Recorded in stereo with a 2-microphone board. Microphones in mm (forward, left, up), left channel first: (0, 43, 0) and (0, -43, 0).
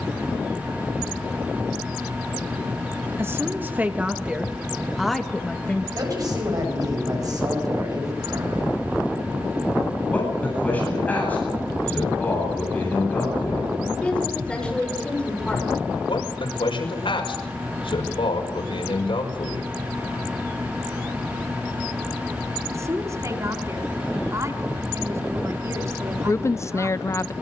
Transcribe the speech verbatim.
As soon as Faye got there, I put my finger... Don't you see what I mean by the solidarity of crime? What a question to ask. We are all looking in God. Kids essentially couldn't be part. What a question to ask. So far looking in God for you. As soon as Faye got there, I put my fingers over my ears saying... Reuben snared rabbits.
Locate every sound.
3.2 s a woman speaking: 30° right (ahead or behind), 2 m; by 5.8 s 10° left (ahead or behind), 2 m
5.9 s a man speaking: 45° right (ahead or behind), 9 m
10.1 s a man speaking: 15° left (ahead or behind), 9 m
14.0 s a woman speaking: 10° left (ahead or behind), 6.5 m
16.1 s a man speaking: 85° left, 5.5 m
22.7 s a woman speaking: 35° right (ahead or behind), 3.5 m
26.3 s a woman speaking: 35° left (ahead or behind), 0.6 m